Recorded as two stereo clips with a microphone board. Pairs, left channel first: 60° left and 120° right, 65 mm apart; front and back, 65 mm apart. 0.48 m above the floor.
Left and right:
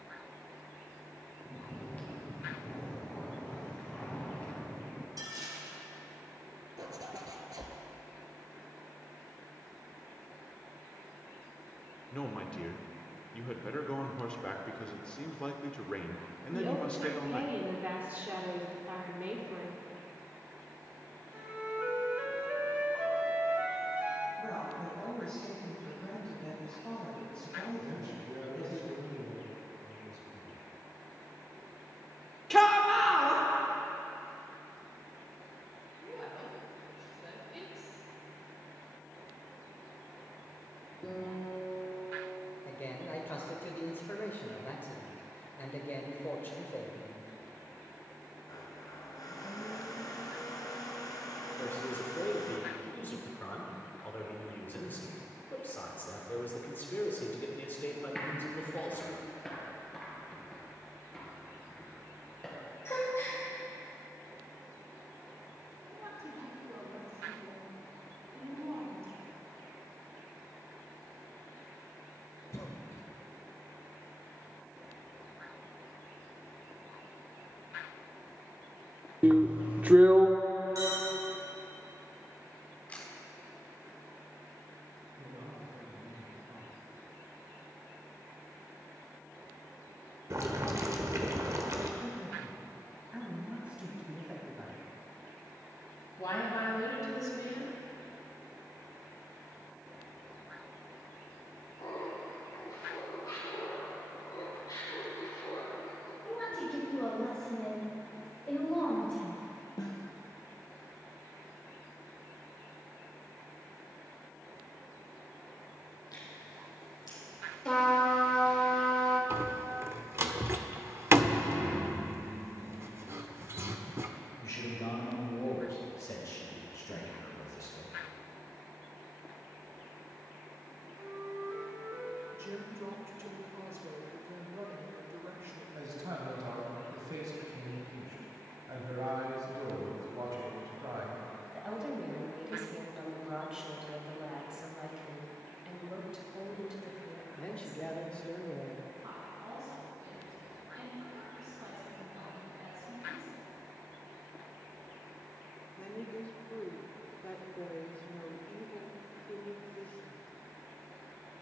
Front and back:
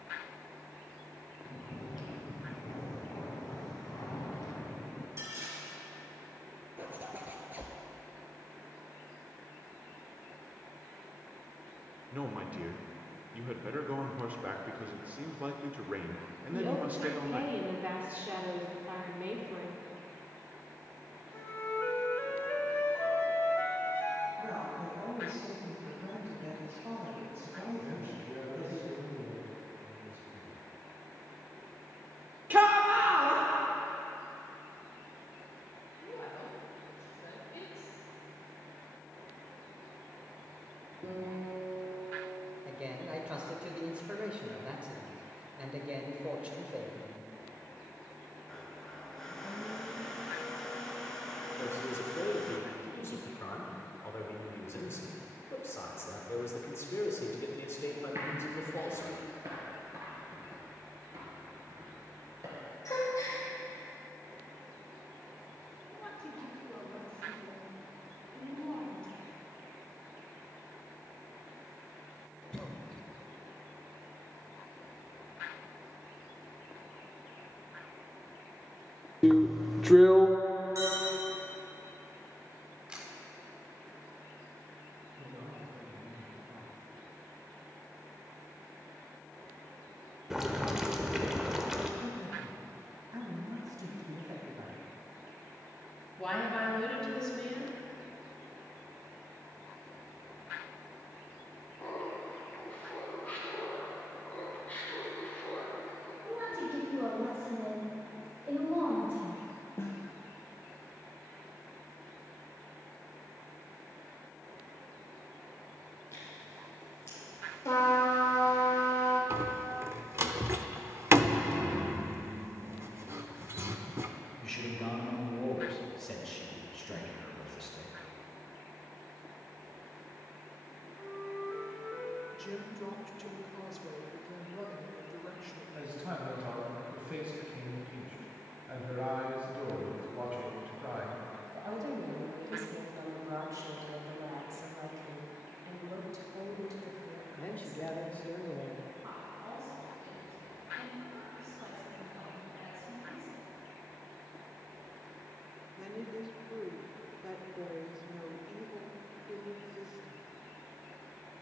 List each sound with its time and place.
1.4 s snoring: straight ahead, 2.0 m
5.2 s dishes clattering: 130° right, 2.5 m
6.8 s a zipper: 120° right, 1.2 m
12.1 s a man speaking: 130° left, 1.0 m
16.5 s a woman speaking: 150° right, 1.5 m
21.3 s a flute: 55° right, 1.2 m
24.4 s a woman speaking: 130° left, 3 m
27.8 s a man speaking: 125° right, 3 m
32.5 s a shout: 145° left, 1.7 m
36.0 s a woman speaking: 35° right, 2.0 m
41.0 s a guitar: 140° left, 4.5 m
42.6 s a man speaking: 115° left, 1.8 m
48.5 s a blender: 80° left, 1.6 m
51.6 s a man speaking: 20° left, 1.8 m
58.1 s typing on a keyboard: 145° left, 4 m
62.9 s a gasp: 20° left, 3 m
65.9 s a woman speaking: 80° right, 4 m
72.5 s a cough: 75° left, 1.6 m
79.2 s a drill: 95° right, 0.6 m
80.8 s a clink: 145° right, 3.5 m
82.9 s a camera shutter: 115° left, 1.5 m
85.2 s a man speaking: 140° right, 4.5 m
90.3 s boiling: 100° right, 1.1 m
92.0 s a man speaking: 170° left, 3 m
96.2 s a woman speaking: 80° left, 3 m
101.8 s laughter: 65° left, 4 m
106.2 s a woman speaking: 125° left, 2.5 m
109.8 s a snare drum: 50° left, 2 m
116.1 s tearing paper: 50° left, 4 m
117.7 s a trumpet: 5° right, 1.8 m
119.3 s a door slam: 150° right, 0.7 m
124.4 s a man speaking: 80° left, 3 m
131.0 s a flute: 105° right, 2 m
132.3 s a woman speaking: 90° right, 1.9 m
135.8 s a man speaking: 115° right, 3 m
141.5 s a woman speaking: 165° left, 2.5 m
147.4 s a man speaking: 15° left, 1.3 m
149.0 s a woman speaking: 140° right, 5 m
155.8 s a woman speaking: 110° left, 1.1 m